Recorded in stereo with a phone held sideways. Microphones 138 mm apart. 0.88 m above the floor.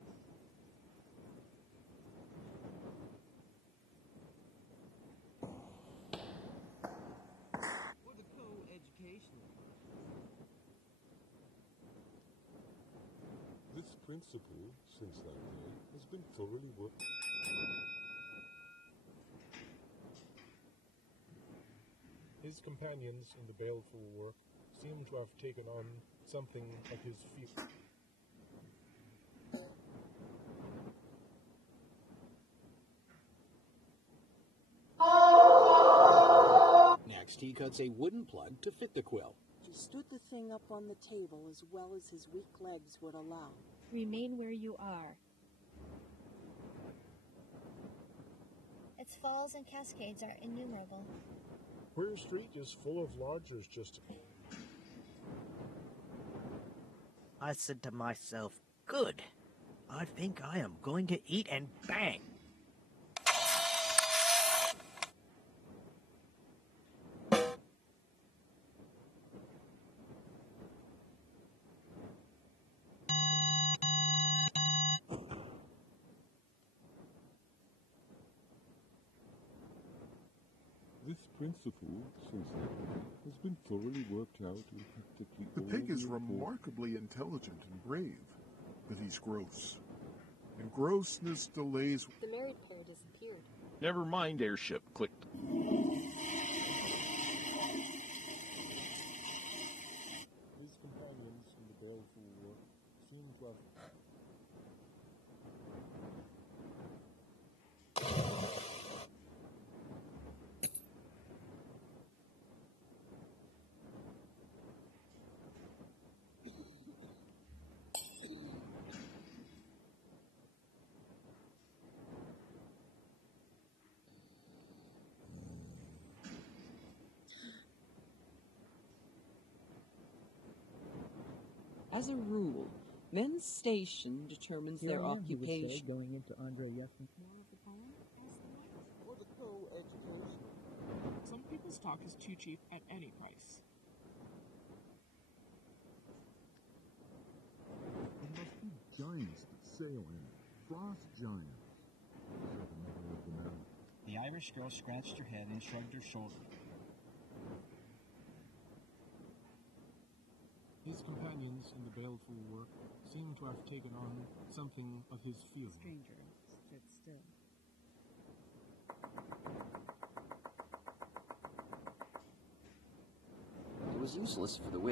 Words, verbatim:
What a co-educational. This principle, since that day, has been thoroughly worked. His companions in the baleful work seem to have taken on something of his field. Next, he cuts a wooden plug to fit the quill. He stood the thing up on the table as well as his weak legs would allow. Remain where you are. Its falls and cascades are innumerable. Queer Street is full of lodgers just... I said to myself, good. I think I am going to eat and bang. This principle, since that day, has been thoroughly worked out in practically all... The pig is remarkably intelligent and brave, but he's gross. And grossness delays... The married pair disappeared. Never mind, airship clicked. His companions in the baleful work seem to have... As a rule, men's station determines Here their occupation. Say, going into Andre Yeskin's more of the poem as the light or the co-education. Some people's talk is too cheap at any price. There must be giants that sail in, frost giants, said the mother of the man. The Irish girl scratched her head and shrugged her shoulders. His companions in the baleful work seem to have taken on something of his feeling. The stranger stood still. It was useless for the witch.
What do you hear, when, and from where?
5.4 s footsteps: 30° left (ahead or behind); by 7.9 s 30° right (ahead or behind)
8.0 s a woman speaking: 65° left (ahead or behind)
13.7 s a man speaking: 45° left (ahead or behind)
17.0 s a bell: 5° left (ahead or behind)
22.4 s a man speaking: 75° right (ahead or behind)
27.6 s a pop: 25° right (ahead or behind)
29.5 s a snare drum: 35° left (ahead or behind)
35.0 s a scream: 30° right (ahead or behind)
37.1 s a man speaking: 60° right (ahead or behind)
39.6 s a woman speaking: 35° left (ahead or behind)
43.9 s a woman speaking: 60° right (ahead or behind)
49.0 s a woman speaking: 85° left
52.0 s a man speaking: 50° left (ahead or behind)
54.1 s a snare drum: 75° left (ahead or behind)
57.4 s a man speaking: 5° right (ahead or behind)
63.2 s a camera shutter: 5° right (ahead or behind)
67.3 s a snare drum: 5° right (ahead or behind)
73.1 s an alarm: 70° left (ahead or behind)
75.1 s a whoosh: 50° right (ahead or behind)
81.0 s a man speaking: 55° left (ahead or behind)
85.6 s a man speaking: 20° right (ahead or behind)
92.2 s a woman speaking: 40° left (ahead or behind)
93.8 s a man speaking: 5° left (ahead or behind)
95.3 s a toilet flushing: 80° left
100.6 s a man speaking: 35° left (ahead or behind)
103.8 s breathing: 5° right (ahead or behind)
108.0 s a splash: 55° left (ahead or behind)
110.6 s a dropped coin: 60° right (ahead or behind)
116.4 s a cough: 50° right (ahead or behind)
117.9 s breaking glass: 80° left
124.1 s snoring: 40° left (ahead or behind)
127.3 s a gasp: 35° left (ahead or behind)
131.9 s a woman speaking: 50° left (ahead or behind)
134.8 s a man speaking: 45° left (ahead or behind)
137.2 s a woman speaking: 90° left
139.0 s a woman speaking: 30° left (ahead or behind)
141.3 s a woman speaking: 75° left (ahead or behind)
148.2 s a man speaking: 30° right (ahead or behind)
154.1 s a man speaking: 80° right
160.8 s a man speaking: 45° right (ahead or behind)
165.7 s a woman speaking: 85° left
168.9 s chopping: 25° right (ahead or behind)
173.9 s a man speaking: 45° right (ahead or behind)